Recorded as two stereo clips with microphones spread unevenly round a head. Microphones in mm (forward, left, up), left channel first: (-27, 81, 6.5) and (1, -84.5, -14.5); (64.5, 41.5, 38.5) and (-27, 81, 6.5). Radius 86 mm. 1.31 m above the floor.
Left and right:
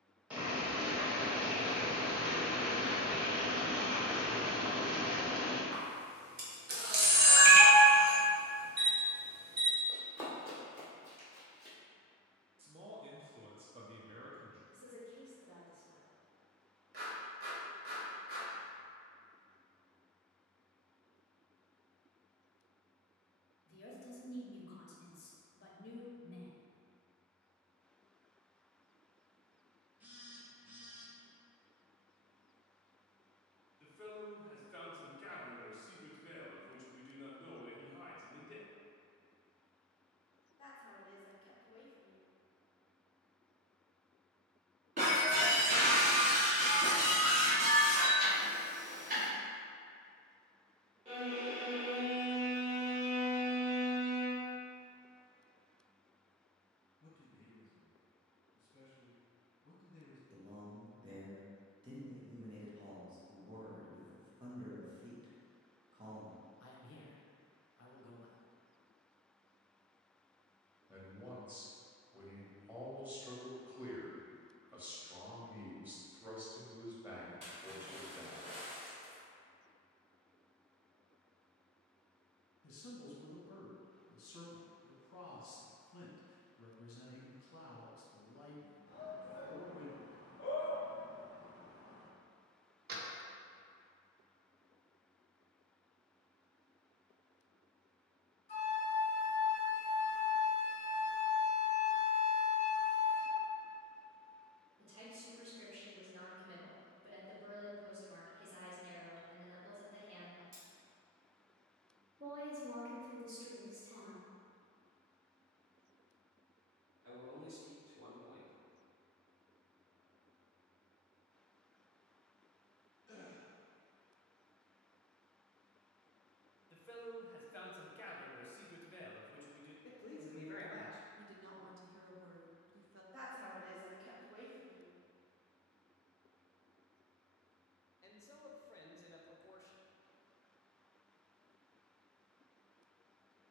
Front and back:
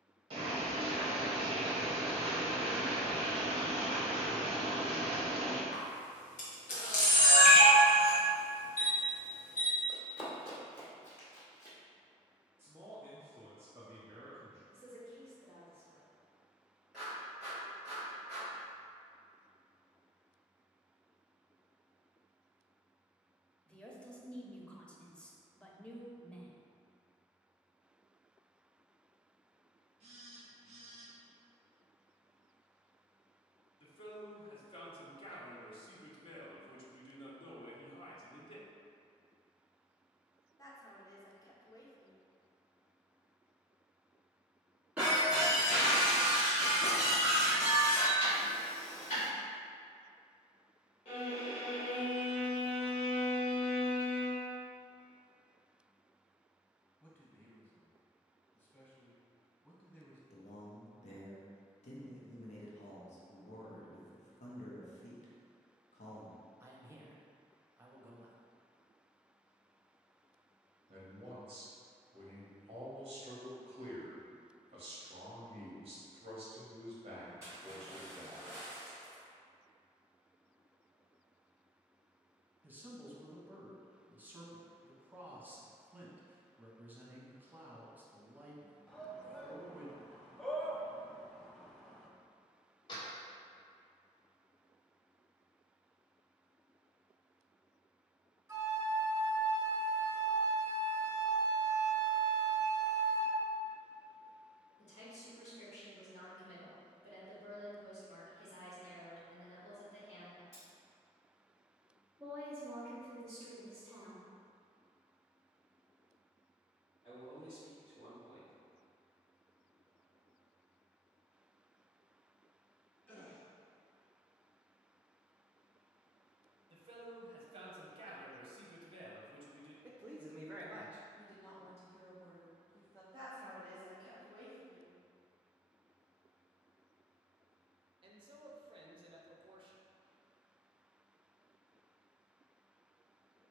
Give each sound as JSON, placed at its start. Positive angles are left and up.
{"t": 0.3, "sound": "boiling", "azimuth_deg": -165, "distance_m": 1.1}
{"t": 5.7, "sound": "a camera shutter", "azimuth_deg": -45, "distance_m": 0.9}
{"t": 9.9, "sound": "running footsteps", "azimuth_deg": 50, "distance_m": 1.5}
{"t": 12.6, "sound": "a man speaking", "azimuth_deg": -135, "distance_m": 0.5}
{"t": 14.7, "sound": "a woman speaking", "azimuth_deg": -80, "distance_m": 1.9}
{"t": 16.9, "sound": "a clap", "azimuth_deg": -115, "distance_m": 1.6}
{"t": 23.7, "sound": "a woman speaking", "azimuth_deg": 65, "distance_m": 0.9}
{"t": 30.0, "sound": "a phone buzzing", "azimuth_deg": -165, "distance_m": 0.7}
{"t": 33.8, "sound": "a man speaking", "azimuth_deg": 10, "distance_m": 1.0}
{"t": 40.6, "sound": "a woman speaking", "azimuth_deg": 35, "distance_m": 1.0}
{"t": 45.0, "sound": "breaking glass", "azimuth_deg": -105, "distance_m": 1.5}
{"t": 48.2, "sound": "ticking", "azimuth_deg": -40, "distance_m": 1.8}
{"t": 51.0, "sound": "a violin", "azimuth_deg": -25, "distance_m": 1.7}
{"t": 57.0, "sound": "a man speaking", "azimuth_deg": 55, "distance_m": 1.3}
{"t": 60.3, "sound": "a man speaking", "azimuth_deg": -20, "distance_m": 0.8}
{"t": 66.6, "sound": "a man speaking", "azimuth_deg": 90, "distance_m": 0.6}
{"t": 70.9, "sound": "a man speaking", "azimuth_deg": -160, "distance_m": 1.2}
{"t": 77.4, "sound": "a splash", "azimuth_deg": -120, "distance_m": 1.3}
{"t": 82.6, "sound": "a man speaking", "azimuth_deg": 90, "distance_m": 0.8}
{"t": 88.9, "sound": "a shout", "azimuth_deg": 70, "distance_m": 1.0}
{"t": 92.9, "sound": "a door slam", "azimuth_deg": -50, "distance_m": 0.5}
{"t": 98.5, "sound": "a flute", "azimuth_deg": 85, "distance_m": 0.9}
{"t": 104.8, "sound": "a woman speaking", "azimuth_deg": -25, "distance_m": 1.7}
{"t": 110.5, "sound": "cutlery clinking", "azimuth_deg": -65, "distance_m": 1.6}
{"t": 112.2, "sound": "a woman speaking", "azimuth_deg": -115, "distance_m": 1.3}
{"t": 117.0, "sound": "a man speaking", "azimuth_deg": -85, "distance_m": 1.9}
{"t": 123.1, "sound": "a gasp", "azimuth_deg": 40, "distance_m": 0.8}
{"t": 126.7, "sound": "a man speaking", "azimuth_deg": 180, "distance_m": 0.9}
{"t": 129.8, "sound": "a man speaking", "azimuth_deg": 105, "distance_m": 0.6}
{"t": 131.2, "sound": "a woman speaking", "azimuth_deg": -95, "distance_m": 0.7}
{"t": 133.1, "sound": "a woman speaking", "azimuth_deg": -165, "distance_m": 1.0}
{"t": 138.0, "sound": "a man speaking", "azimuth_deg": 175, "distance_m": 0.6}